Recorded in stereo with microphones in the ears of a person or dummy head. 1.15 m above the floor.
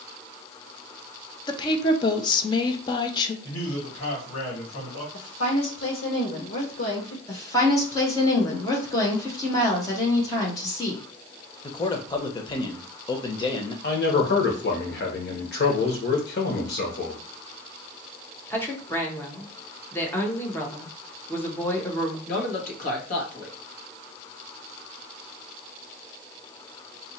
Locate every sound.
1.5 s a woman speaking: 25° left (ahead or behind), 0.6 m
3.4 s a man speaking: 75° left (ahead or behind), 1.7 m
5.1 s a woman speaking: 65° left (ahead or behind), 1.2 m
7.3 s a woman speaking: 20° left (ahead or behind), 0.9 m
11.6 s a man speaking: 20° left (ahead or behind), 0.6 m
13.8 s a man speaking: 45° left (ahead or behind), 1.1 m
18.5 s a woman speaking: 10° left (ahead or behind), 0.9 m
22.3 s a man speaking: 55° left (ahead or behind), 1.4 m